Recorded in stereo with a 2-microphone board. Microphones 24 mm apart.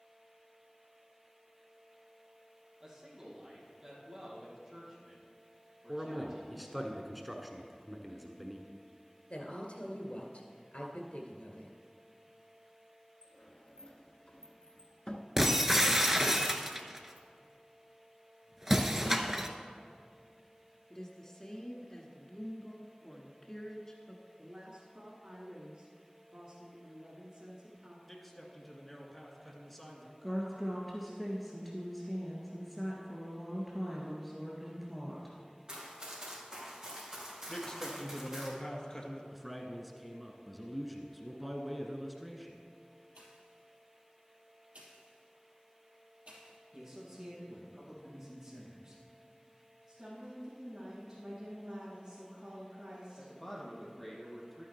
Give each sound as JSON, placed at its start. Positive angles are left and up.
{"t": 2.8, "sound": "a man speaking", "side_deg": -20, "distance_m": 4.0}
{"t": 5.9, "sound": "a man speaking", "side_deg": -5, "distance_m": 1.0}
{"t": 9.3, "sound": "a woman speaking", "side_deg": 55, "distance_m": 1.9}
{"t": 13.2, "sound": "a sliding door", "side_deg": 40, "distance_m": 0.8}
{"t": 15.4, "sound": "breaking glass", "side_deg": -15, "distance_m": 0.8}
{"t": 20.9, "sound": "a woman speaking", "side_deg": 20, "distance_m": 1.3}
{"t": 24.4, "sound": "a woman speaking", "side_deg": -40, "distance_m": 1.6}
{"t": 28.1, "sound": "a man speaking", "side_deg": 5, "distance_m": 1.9}
{"t": 30.2, "sound": "a woman speaking", "side_deg": 5, "distance_m": 1.8}
{"t": 35.7, "sound": "running footsteps", "side_deg": -35, "distance_m": 4.5}
{"t": 37.5, "sound": "a man speaking", "side_deg": 30, "distance_m": 1.7}
{"t": 39.3, "sound": "a man speaking", "side_deg": 0, "distance_m": 1.3}
{"t": 43.2, "sound": "a pop", "side_deg": -60, "distance_m": 2.5}
{"t": 46.7, "sound": "a man speaking", "side_deg": -25, "distance_m": 4.5}
{"t": 49.9, "sound": "a woman speaking", "side_deg": -25, "distance_m": 4.5}
{"t": 53.2, "sound": "a man speaking", "side_deg": 5, "distance_m": 3.0}